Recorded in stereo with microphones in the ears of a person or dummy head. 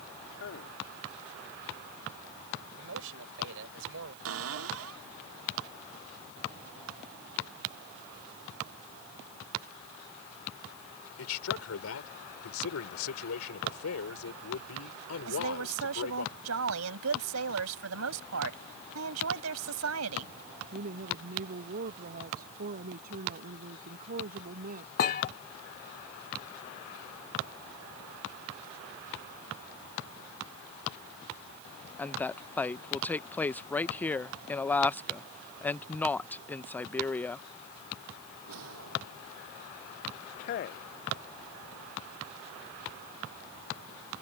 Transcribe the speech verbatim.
turn. The motion of Theta is more of a It struck her that, considering the situation of affairs, it would be unwise. They were sociable, jolly, and good sailors for the most part. I enjoyed their society. When they had a naval war, perhaps, or I may turn out one of those incorrigible men. And that fight will take place right here in Alaska, and not in Siberia. Okay.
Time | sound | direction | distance
0.3 | a man speaking | 70° left (ahead or behind) | ?
2.8 | a man speaking | 70° right (ahead or behind) | ?
4.2 | a cupboard door | 80° right | ?
11.2 | a man speaking | 90° left | ?
15.3 | a woman speaking | 85° right | ?
20.7 | a woman speaking | 45° right (ahead or behind) | ?
25.0 | a thud | 50° left (ahead or behind) | ?
32.0 | a woman speaking | 5° left (ahead or behind) | ?
38.5 | a whoosh | 80° right | ?
40.4 | a man speaking | 45° left (ahead or behind) | ?